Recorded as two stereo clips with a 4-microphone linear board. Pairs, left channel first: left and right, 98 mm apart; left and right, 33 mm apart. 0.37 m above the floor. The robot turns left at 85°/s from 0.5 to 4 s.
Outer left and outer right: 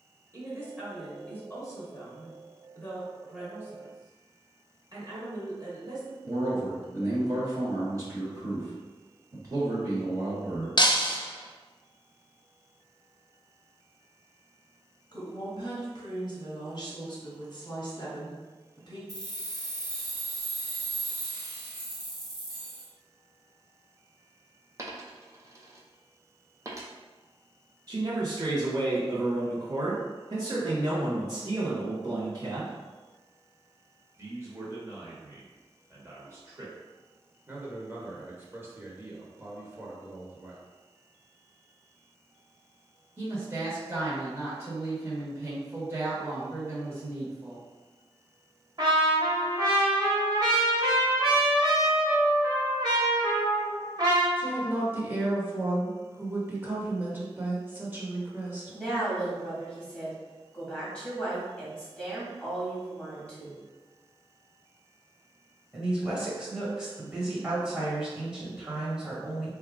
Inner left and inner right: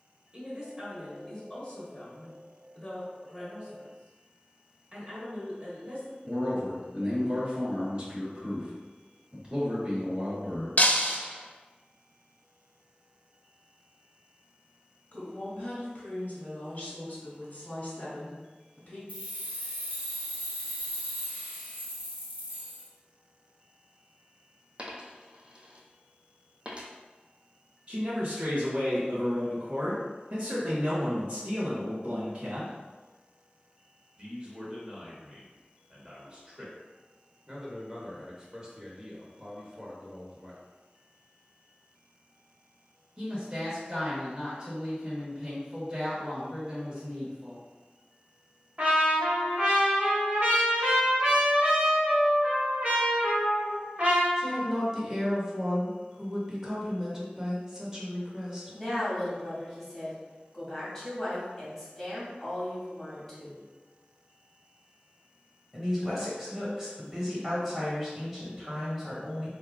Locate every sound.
0.3 s a woman speaking: 135° right, 1.4 m; by 6.2 s 70° right, 1.4 m
6.2 s a man speaking: 30° right (ahead or behind), 1.2 m
10.8 s breaking glass: 45° left (ahead or behind), 0.5 m
15.1 s a woman speaking: 45° left (ahead or behind), 1.9 m
19.1 s keys jangling: 35° right (ahead or behind), 1.4 m
24.8 s a dropped coin: 30° right (ahead or behind), 0.9 m
27.9 s a man speaking: 40° right (ahead or behind), 1.0 m
34.2 s a man speaking: 30° right (ahead or behind), 1.2 m
37.5 s a man speaking: 20° right (ahead or behind), 0.9 m
43.2 s a woman speaking: 25° right (ahead or behind), 1.4 m
48.8 s a trumpet: 45° right (ahead or behind), 1.3 m
54.4 s a woman speaking: 20° right (ahead or behind), 0.9 m
58.7 s a woman speaking: 10° left (ahead or behind), 1.8 m
65.7 s a woman speaking: 10° right (ahead or behind), 1.8 m